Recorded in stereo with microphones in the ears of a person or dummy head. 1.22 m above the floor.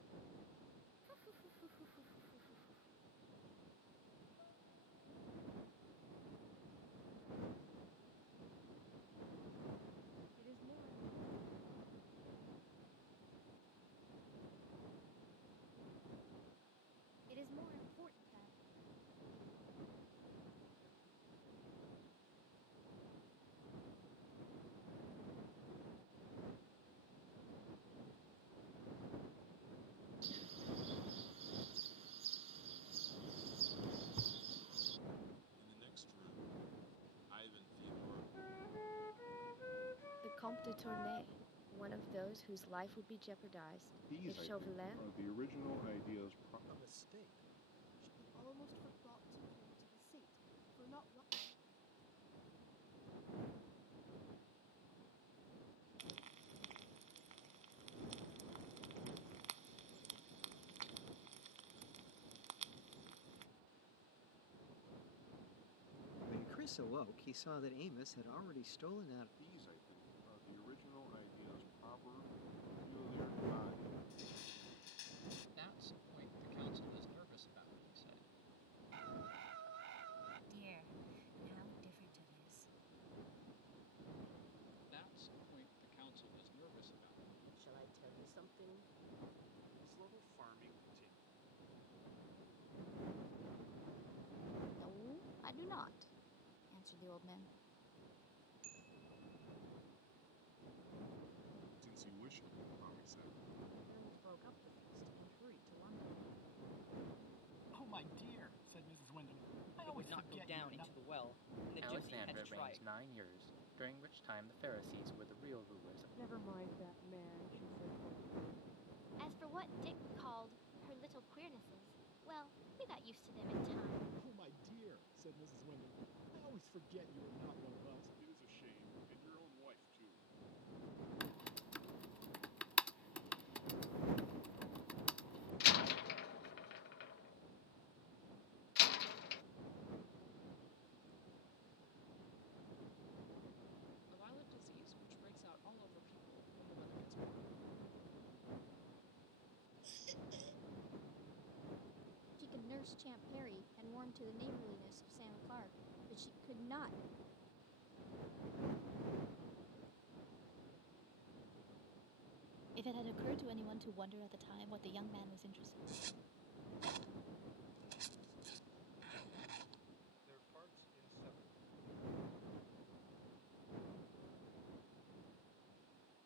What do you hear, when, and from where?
1.0 s laughter: 10° right (ahead or behind); by 3.0 s centre (ahead or behind)
4.4 s a piano: 70° left (ahead or behind)
10.4 s a woman speaking: 60° right (ahead or behind)
17.3 s a woman speaking: 45° right (ahead or behind)
30.2 s a bird: 35° right (ahead or behind)
34.2 s a thud: 35° right (ahead or behind)
35.6 s a man speaking: 20° right (ahead or behind)
38.3 s a flute: 15° left (ahead or behind)
40.2 s a woman speaking: centre (ahead or behind)
44.1 s a man speaking: 40° left (ahead or behind)
46.7 s a man speaking: 45° right (ahead or behind)
48.2 s a woman speaking: 15° left (ahead or behind)
51.3 s a snare drum: 40° right (ahead or behind)
56.0 s frying: 35° right (ahead or behind)
66.3 s a man speaking: 80° left
69.4 s a man speaking: 30° left (ahead or behind)
74.1 s crushing: 70° left (ahead or behind)
75.6 s a man speaking: 60° right (ahead or behind)
78.9 s a scream: 65° right (ahead or behind)
80.5 s a woman speaking: 50° right (ahead or behind)
84.9 s a man speaking: 50° left (ahead or behind)
87.5 s a woman speaking: 60° right (ahead or behind)
89.8 s a man speaking: 50° right (ahead or behind)
94.8 s a woman speaking: 15° left (ahead or behind)
98.6 s a chime: 90° right
101.8 s a man speaking: 55° right (ahead or behind)
103.9 s a woman speaking: 75° right (ahead or behind)
107.7 s a man speaking: 10° left (ahead or behind)
109.9 s a man speaking: 35° left (ahead or behind)
111.8 s a man speaking: 20° right (ahead or behind)
116.2 s a woman speaking: 10° left (ahead or behind)
119.2 s a woman speaking: centre (ahead or behind)
124.2 s a man speaking: 35° right (ahead or behind)
128.2 s a man speaking: 45° right (ahead or behind)
131.2 s typing on a keyboard: 10° left (ahead or behind)
135.6 s a door slam: 55° left (ahead or behind)
144.1 s a woman speaking: 60° left (ahead or behind)
149.8 s a baby crying: 80° right
152.4 s a woman speaking: 20° right (ahead or behind)
162.8 s a woman speaking: 25° right (ahead or behind)
165.9 s a zipper: 55° right (ahead or behind)
170.2 s a man speaking: 10° right (ahead or behind)